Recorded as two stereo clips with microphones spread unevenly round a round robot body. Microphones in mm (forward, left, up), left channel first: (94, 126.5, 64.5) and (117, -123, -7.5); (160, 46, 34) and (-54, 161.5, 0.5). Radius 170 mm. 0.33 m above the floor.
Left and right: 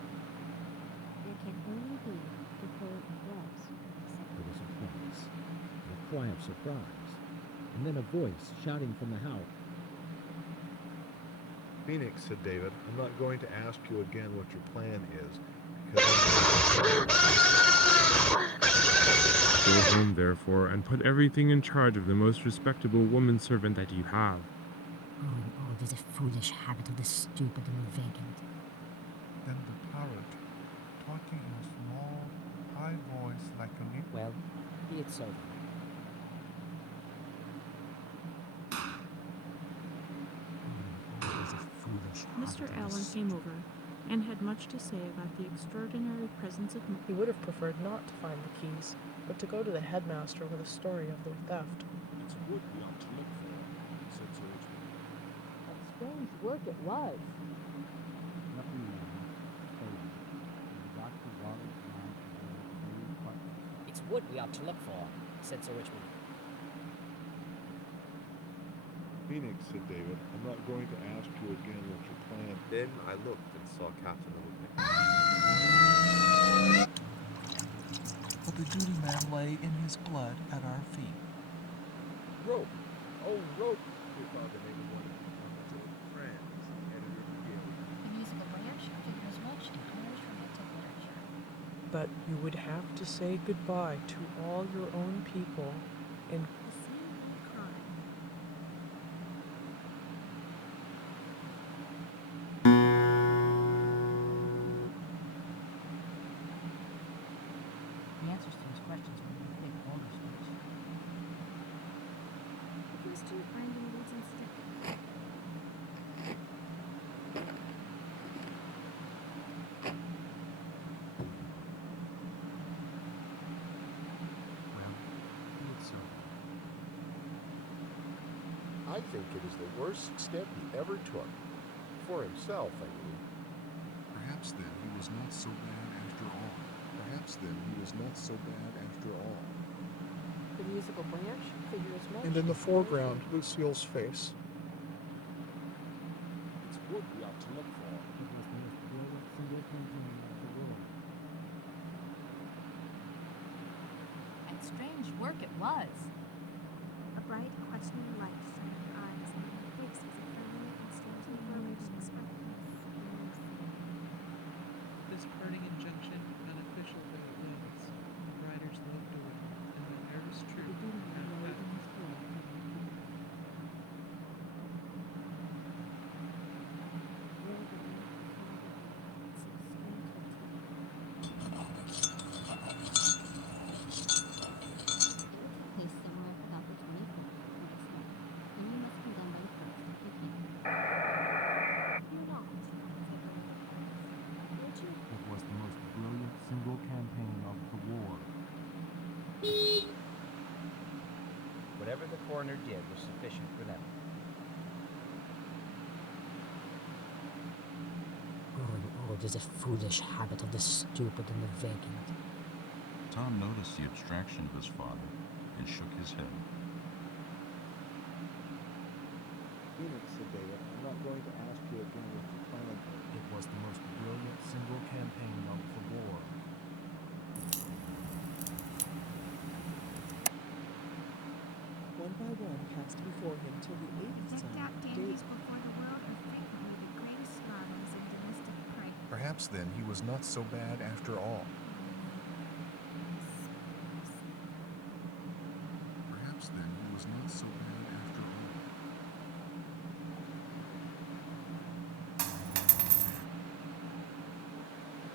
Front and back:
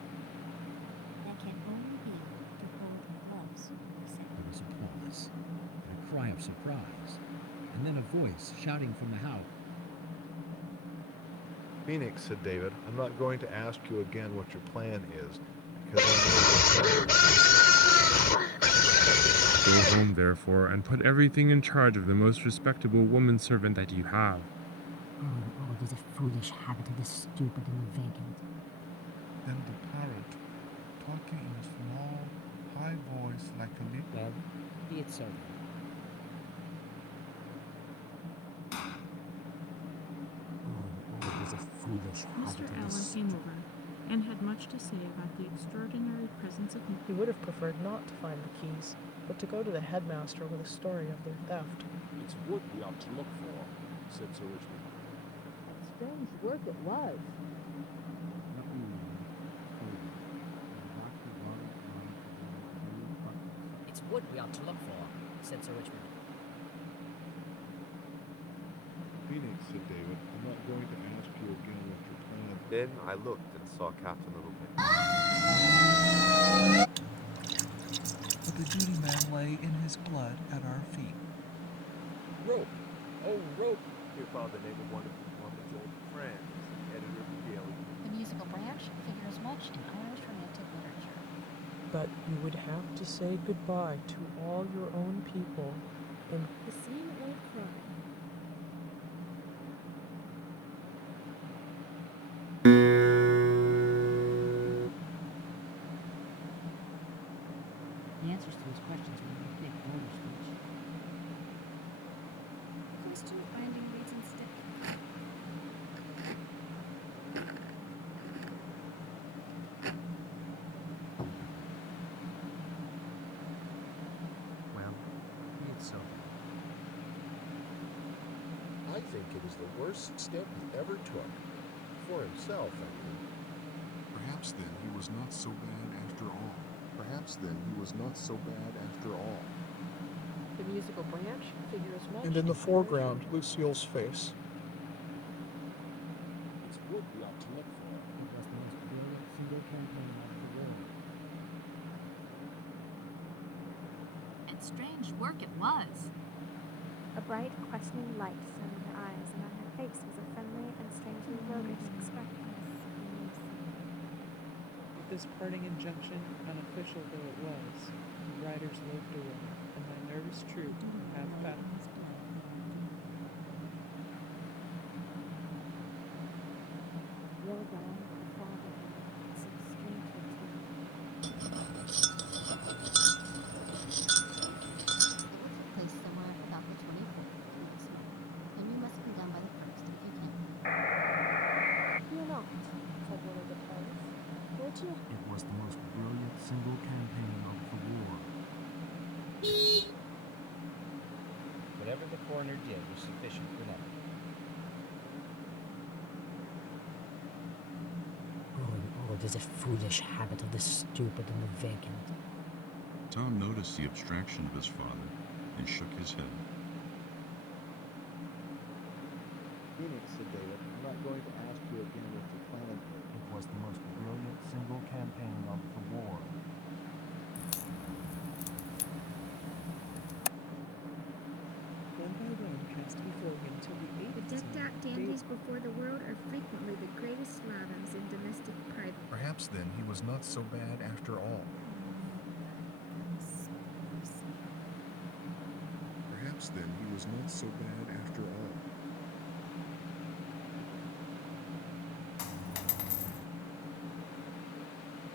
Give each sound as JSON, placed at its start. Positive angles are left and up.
{"t": 1.2, "sound": "a woman speaking", "azimuth_deg": 165}
{"t": 4.4, "sound": "a man speaking", "azimuth_deg": 170}
{"t": 11.9, "sound": "a man speaking", "azimuth_deg": 75}
{"t": 16.0, "sound": "a scream", "azimuth_deg": -20}
{"t": 19.6, "sound": "a man speaking", "azimuth_deg": 150}
{"t": 25.2, "sound": "a woman speaking", "azimuth_deg": -115}
{"t": 29.4, "sound": "a man speaking", "azimuth_deg": 115}
{"t": 34.1, "sound": "a man speaking", "azimuth_deg": 20}
{"t": 38.7, "sound": "a gunshot", "azimuth_deg": -55}
{"t": 40.6, "sound": "a woman speaking", "azimuth_deg": 80}
{"t": 42.4, "sound": "a woman speaking", "azimuth_deg": 0}
{"t": 47.1, "sound": "a woman speaking", "azimuth_deg": -140}
{"t": 52.2, "sound": "a man speaking", "azimuth_deg": 65}
{"t": 55.7, "sound": "a woman speaking", "azimuth_deg": 25}
{"t": 58.5, "sound": "a man speaking", "azimuth_deg": -155}
{"t": 63.9, "sound": "a man speaking", "azimuth_deg": -45}
{"t": 69.3, "sound": "a man speaking", "azimuth_deg": 5}
{"t": 72.7, "sound": "a man speaking", "azimuth_deg": 105}
{"t": 74.8, "sound": "a siren", "azimuth_deg": 80}
{"t": 77.0, "sound": "a splash", "azimuth_deg": -175}
{"t": 78.5, "sound": "a woman speaking", "azimuth_deg": 20}
{"t": 82.4, "sound": "a man speaking", "azimuth_deg": 165}
{"t": 84.2, "sound": "a man speaking", "azimuth_deg": 55}
{"t": 88.0, "sound": "a woman speaking", "azimuth_deg": 50}
{"t": 91.9, "sound": "a woman speaking", "azimuth_deg": -155}
{"t": 96.7, "sound": "a woman speaking", "azimuth_deg": 90}
{"t": 102.7, "sound": "a guitar", "azimuth_deg": 115}
{"t": 108.2, "sound": "a man speaking", "azimuth_deg": 95}
{"t": 112.9, "sound": "a woman speaking", "azimuth_deg": 150}
{"t": 114.6, "sound": "a rattle", "azimuth_deg": -155}
{"t": 121.2, "sound": "a cupboard door", "azimuth_deg": 40}
{"t": 124.7, "sound": "a man speaking", "azimuth_deg": 145}
{"t": 128.9, "sound": "a man speaking", "azimuth_deg": -40}
{"t": 134.1, "sound": "a man speaking", "azimuth_deg": 35}
{"t": 137.0, "sound": "a man speaking", "azimuth_deg": 45}
{"t": 140.6, "sound": "a woman speaking", "azimuth_deg": -160}
{"t": 142.2, "sound": "a woman speaking", "azimuth_deg": 35}
{"t": 146.6, "sound": "a man speaking", "azimuth_deg": 25}
{"t": 148.2, "sound": "a man speaking", "azimuth_deg": 145}
{"t": 154.5, "sound": "a woman speaking", "azimuth_deg": 140}
{"t": 157.2, "sound": "a woman speaking", "azimuth_deg": 65}
{"t": 161.3, "sound": "whispering", "azimuth_deg": 40}
{"t": 165.0, "sound": "a woman speaking", "azimuth_deg": 75}
{"t": 170.6, "sound": "a woman speaking", "azimuth_deg": 165}
{"t": 177.4, "sound": "a woman speaking", "azimuth_deg": 55}
{"t": 181.2, "sound": "cutlery clinking", "azimuth_deg": 115}
{"t": 185.3, "sound": "a woman speaking", "azimuth_deg": 145}
{"t": 190.7, "sound": "a buzzer", "azimuth_deg": 25}
{"t": 192.1, "sound": "a woman speaking", "azimuth_deg": 75}
{"t": 195.1, "sound": "a man speaking", "azimuth_deg": 180}
{"t": 199.4, "sound": "a car horn", "azimuth_deg": -155}
{"t": 201.8, "sound": "a man speaking", "azimuth_deg": -165}
{"t": 208.6, "sound": "a woman speaking", "azimuth_deg": 10}
{"t": 213.1, "sound": "a man speaking", "azimuth_deg": 115}
{"t": 219.8, "sound": "a man speaking", "azimuth_deg": 30}
{"t": 223.1, "sound": "a man speaking", "azimuth_deg": -125}
{"t": 227.3, "sound": "a crack", "azimuth_deg": -25}
{"t": 232.0, "sound": "a woman speaking", "azimuth_deg": 20}
{"t": 234.2, "sound": "a woman speaking", "azimuth_deg": 105}
{"t": 239.1, "sound": "a man speaking", "azimuth_deg": -25}
{"t": 241.6, "sound": "whispering", "azimuth_deg": 125}
{"t": 246.1, "sound": "a man speaking", "azimuth_deg": 100}
{"t": 252.2, "sound": "a dropped coin", "azimuth_deg": -75}